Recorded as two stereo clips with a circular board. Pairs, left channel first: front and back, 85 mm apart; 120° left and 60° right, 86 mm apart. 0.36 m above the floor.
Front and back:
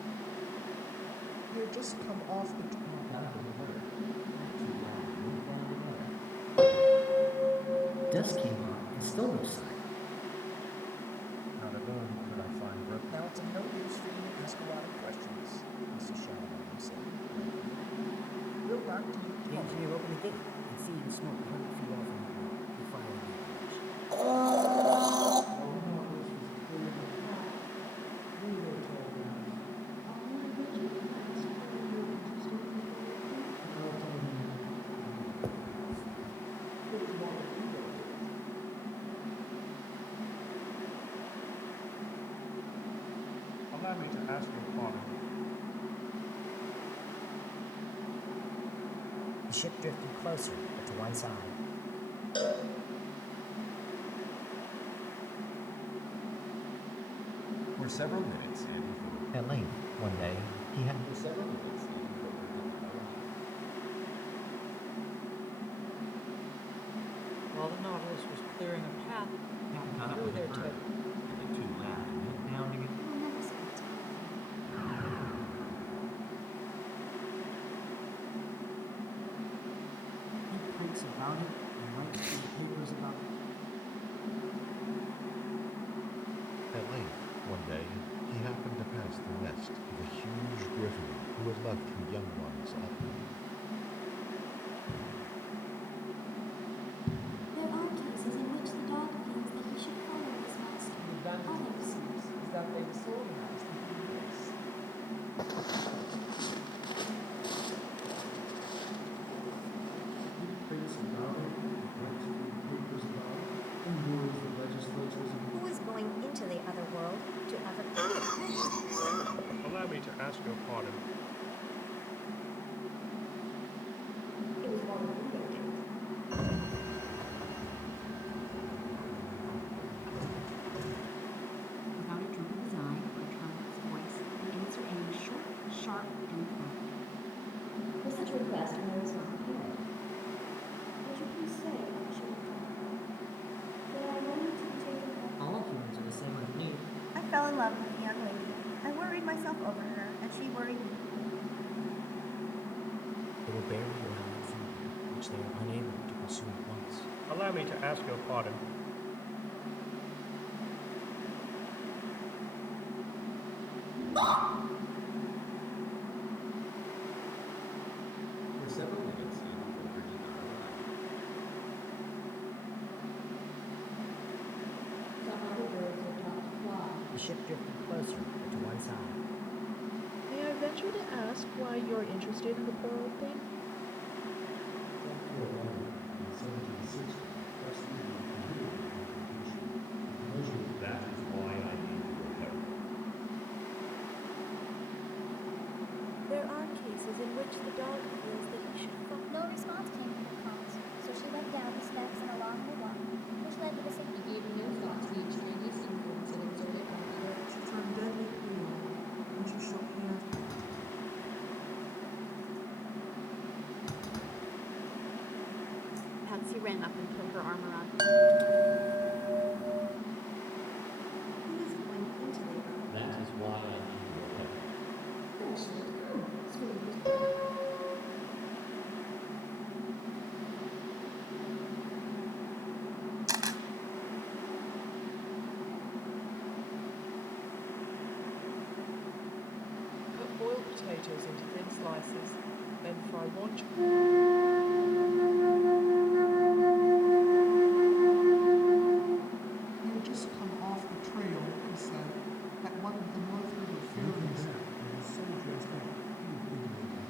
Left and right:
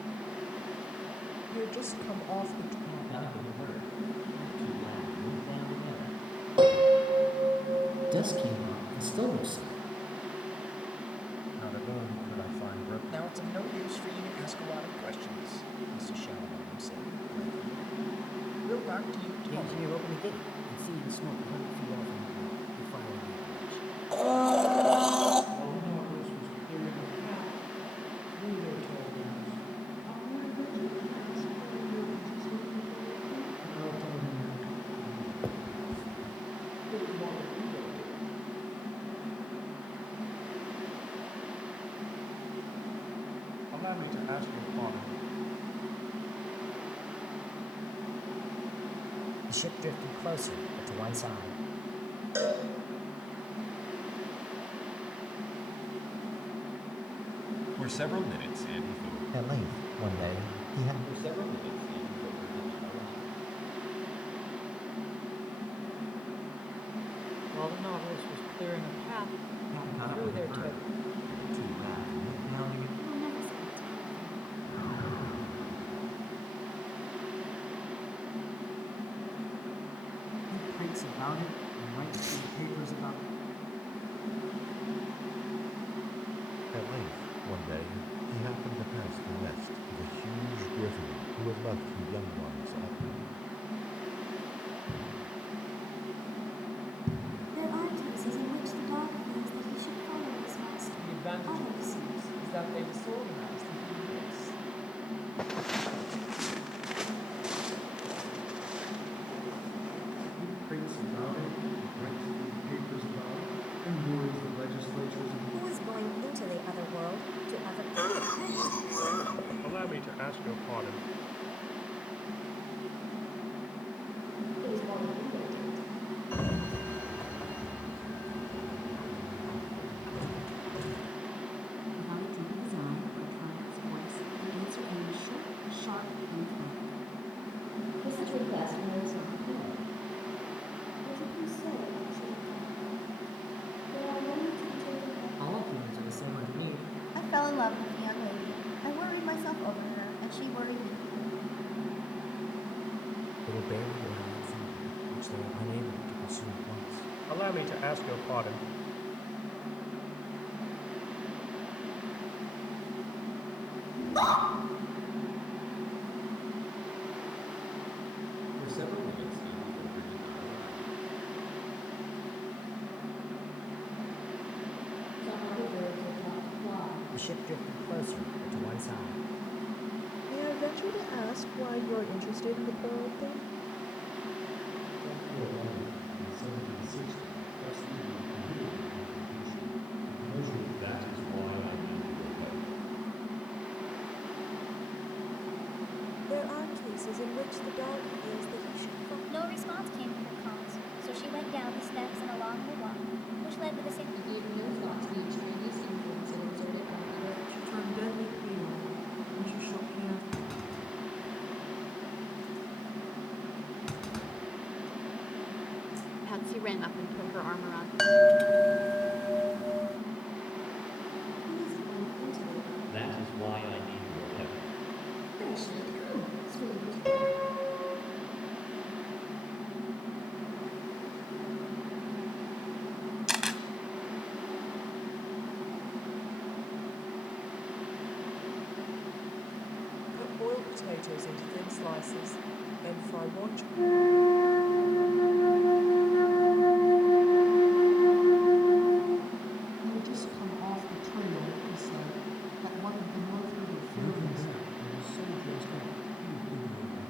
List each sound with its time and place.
1.5 s a woman speaking: 160° left, 1.7 m
2.9 s a man speaking: 140° left, 6.5 m
6.6 s a piano: 75° right, 3 m
8.1 s a man speaking: 70° right, 5 m
11.6 s a man speaking: 155° left, 2 m
13.1 s a man speaking: 145° right, 2 m
19.5 s a man speaking: 165° left, 1.5 m
24.1 s a blender: 145° right, 1.9 m
25.5 s a man speaking: 40° left, 8 m
30.2 s a woman speaking: 160° left, 5 m
33.6 s a man speaking: 20° left, 4.5 m
35.4 s a finger snap: 165° right, 1.1 m
36.9 s a woman speaking: 130° right, 8 m
43.7 s a man speaking: 35° right, 2.5 m
49.5 s a man speaking: 35° right, 1.3 m
52.4 s a cowbell: straight ahead, 5 m
57.8 s a man speaking: 35° left, 2.5 m
59.3 s a man speaking: 65° right, 1.6 m
61.0 s a man speaking: 135° right, 8 m
67.5 s a man speaking: 110° right, 1.1 m
69.7 s a man speaking: 110° right, 4 m
73.0 s a woman speaking: 130° right, 3.5 m
74.7 s a whoosh: 90° left, 1.0 m
80.5 s a man speaking: 165° left, 2.5 m
82.1 s tape being pulled: 105° right, 7.5 m
86.7 s a man speaking: 75° right, 1.0 m
93.0 s a thud: 10° right, 3.5 m
97.5 s a woman speaking: 15° right, 3.5 m
101.0 s a woman speaking: 155° right, 2.0 m
105.4 s footsteps: 40° left, 1.8 m; by 110.3 s 15° left, 9 m
110.4 s a man speaking: 15° left, 6.5 m
115.5 s a woman speaking: 100° right, 1.3 m
117.9 s a cough: 70° left, 1.1 m
119.6 s a man speaking: 80° left, 0.9 m
124.6 s a woman speaking: 105° right, 7 m
126.3 s a sliding door: 160° left, 0.8 m
132.0 s a woman speaking: 75° right, 3 m
138.0 s a woman speaking: 80° right, 9.5 m
141.0 s a woman speaking: 85° left, 7 m
145.4 s a man speaking: 20° right, 3 m
147.2 s a woman speaking: 125° left, 2.0 m
153.5 s a man speaking: 95° left, 1.3 m
157.3 s a man speaking: 130° left, 1.7 m
164.0 s a scream: 160° left, 6.5 m
168.6 s a man speaking: 35° right, 6 m
175.2 s a woman speaking: 65° left, 7.5 m
177.1 s a man speaking: 145° left, 1.0 m
180.3 s a woman speaking: 110° left, 1.1 m
185.0 s a man speaking: 30° right, 9.5 m
190.8 s a man speaking: 60° right, 7 m
196.3 s a woman speaking: 125° left, 1.3 m
199.3 s a woman speaking: 150° right, 1.8 m
204.1 s a woman speaking: 25° right, 7.5 m
207.5 s a woman speaking: 130° right, 4 m
210.3 s a clunk: 35° left, 3.5 m
216.3 s a woman speaking: 175° left, 1.0 m
218.0 s a chime: 155° right, 0.8 m
221.5 s a woman speaking: 85° left, 6 m
222.9 s a man speaking: 165° right, 7.5 m
225.4 s a woman speaking: 35° left, 5.5 m
227.1 s a piano: 35° left, 5 m
233.3 s a camera shutter: 145° right, 2 m
240.1 s a woman speaking: 120° left, 1.5 m
243.8 s a flute: 145° left, 4.5 m
249.8 s a woman speaking: 90° right, 3 m
253.9 s a man speaking: 130° left, 6.5 m